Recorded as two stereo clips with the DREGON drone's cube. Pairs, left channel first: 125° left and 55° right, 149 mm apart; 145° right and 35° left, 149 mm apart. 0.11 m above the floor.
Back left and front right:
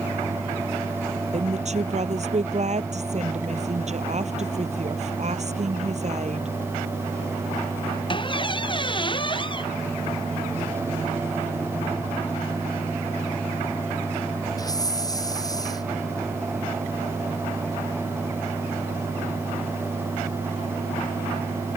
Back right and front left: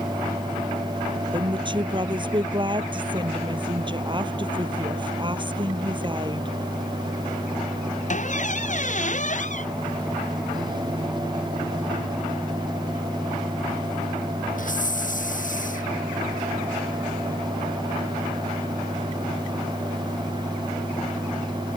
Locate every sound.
1.3 s a woman speaking: 20° right
8.1 s a squeak: straight behind
14.6 s a hiss: 170° right